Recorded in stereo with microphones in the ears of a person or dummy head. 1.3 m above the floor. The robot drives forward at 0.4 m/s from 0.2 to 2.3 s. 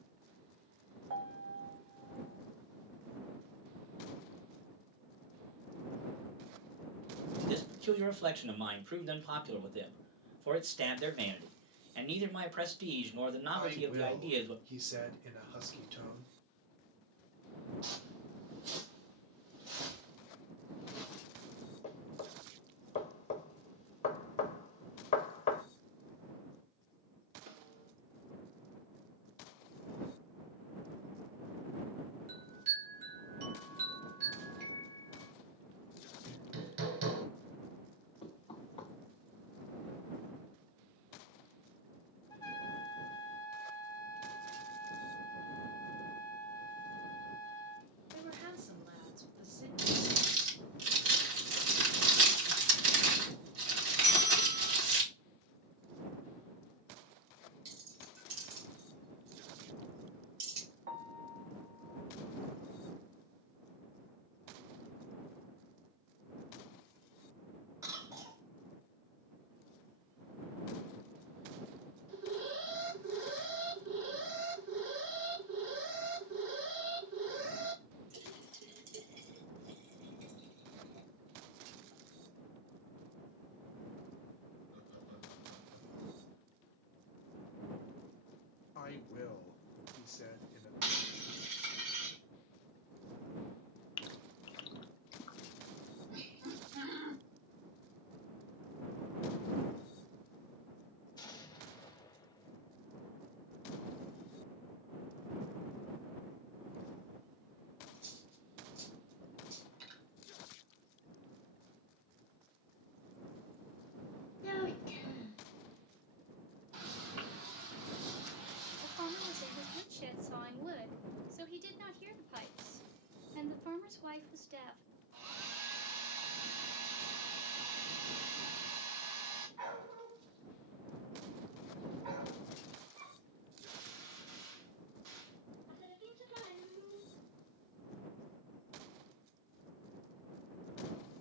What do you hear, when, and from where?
1.1 s a piano: 45° right (ahead or behind), 0.7 m; by 2.4 s 40° right (ahead or behind), 0.7 m
7.5 s a man speaking: 65° right (ahead or behind), 1.8 m
13.5 s a man speaking: 65° right (ahead or behind), 1.7 m
17.8 s footsteps: 65° right (ahead or behind), 3 m; by 21.2 s centre (ahead or behind), 1.3 m
21.8 s knocking: 35° left (ahead or behind), 1.2 m
27.5 s a snare drum: 80° right, 2.5 m
32.3 s a chime: 45° right (ahead or behind), 2 m
36.3 s hammering: 70° right (ahead or behind), 3 m
38.2 s knocking: 30° left (ahead or behind), 1.1 m
42.3 s a trumpet: 20° left (ahead or behind), 1.4 m
48.1 s a woman speaking: 70° right (ahead or behind), 1.2 m
49.8 s crumpling: 70° right (ahead or behind), 3 m
54.0 s a bell: 45° right (ahead or behind), 2 m
57.6 s keys jangling: 85° right, 3 m
60.9 s a piano: 40° right (ahead or behind), 1.9 m
67.8 s a cough: 15° right (ahead or behind), 0.6 m
72.1 s an alarm: 60° right (ahead or behind), 3 m
78.1 s a splash: 65° right (ahead or behind), 1.9 m
84.7 s laughter: 75° right (ahead or behind), 3 m
88.8 s a man speaking: 45° left (ahead or behind), 0.5 m
90.8 s breaking glass: 55° right (ahead or behind), 3.5 m
94.0 s a gasp: 25° left (ahead or behind), 0.5 m
96.1 s laughter: 85° right, 3 m
101.2 s an explosion: 20° left (ahead or behind), 0.6 m
107.9 s a dropped coin: 55° right (ahead or behind), 3 m
109.7 s cutlery clinking: 80° right, 2 m
114.4 s a child speaking: 45° left (ahead or behind), 1.0 m
116.7 s footsteps: 70° right (ahead or behind), 3.5 m; by 119.8 s 35° right (ahead or behind), 1.8 m
118.8 s a woman speaking: 45° right (ahead or behind), 1.1 m
125.1 s a hair dryer: 75° right (ahead or behind), 2 m
129.6 s a dog barking: 30° right (ahead or behind), 1.5 m
133.7 s a gunshot: 80° right, 2 m
135.7 s singing: 85° right, 3 m